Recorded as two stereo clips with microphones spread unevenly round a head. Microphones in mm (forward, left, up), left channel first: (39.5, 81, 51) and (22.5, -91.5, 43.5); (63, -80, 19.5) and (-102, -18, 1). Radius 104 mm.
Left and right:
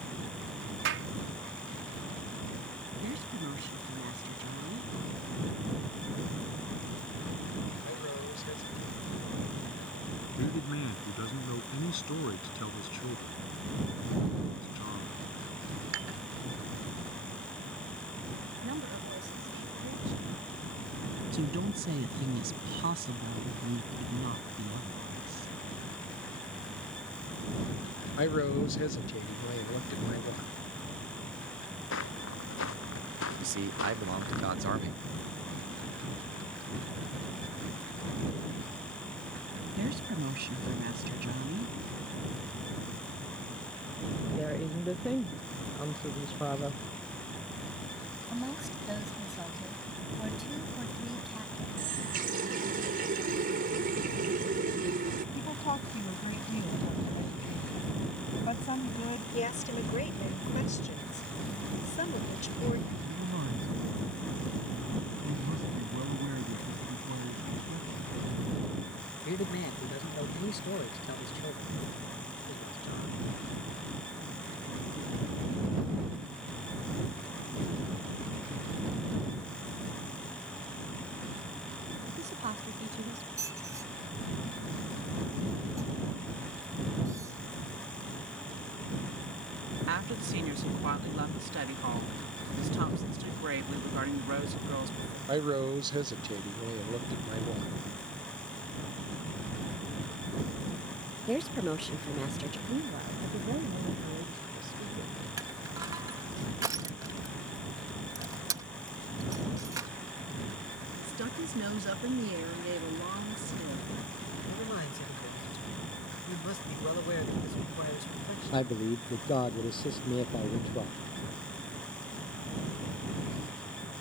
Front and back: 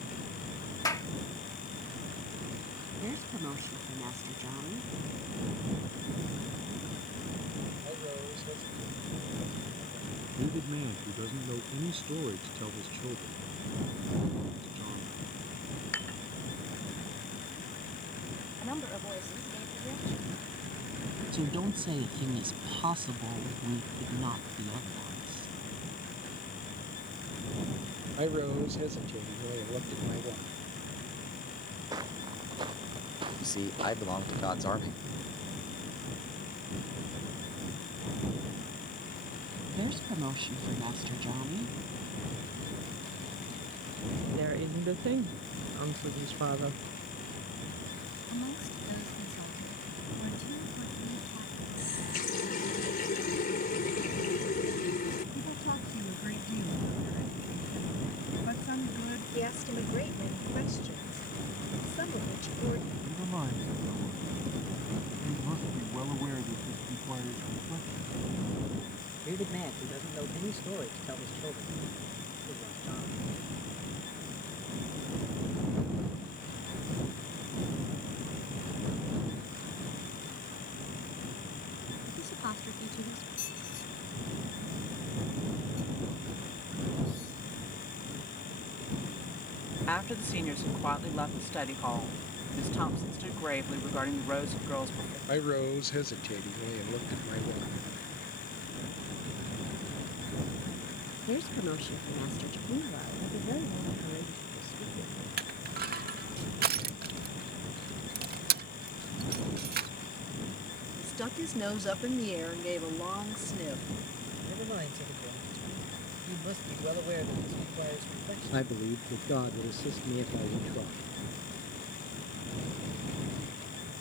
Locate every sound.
0.8 s a clap: 90° right
3.0 s a woman speaking: 125° right
7.8 s a man speaking: 90° left
10.4 s a man speaking: 90° left
15.9 s dishes clattering: 95° right
18.6 s a woman speaking: 100° right
21.3 s a woman speaking: 140° right
28.2 s a man speaking: 95° left
31.9 s footsteps: 85° left; by 34.4 s 95° left
33.4 s a man speaking: 85° right
39.8 s a woman speaking: 135° right
44.3 s a woman speaking: 170° left
48.3 s a woman speaking: 5° right
51.8 s a running tap: 55° right
55.4 s a woman speaking: 30° left
59.3 s a woman speaking: 35° left
63.0 s a man speaking: 120° right
69.2 s a man speaking: 60° left
82.1 s a woman speaking: 40° right
83.4 s a squeak: 20° right
89.9 s a woman speaking: 100° right
95.3 s a man speaking: 30° right
101.3 s a woman speaking: 5° right
102.7 s a woman speaking: 55° right
105.4 s crushing: 170° right
111.0 s a woman speaking: 110° right
114.5 s a man speaking: 105° left
118.5 s a man speaking: 20° left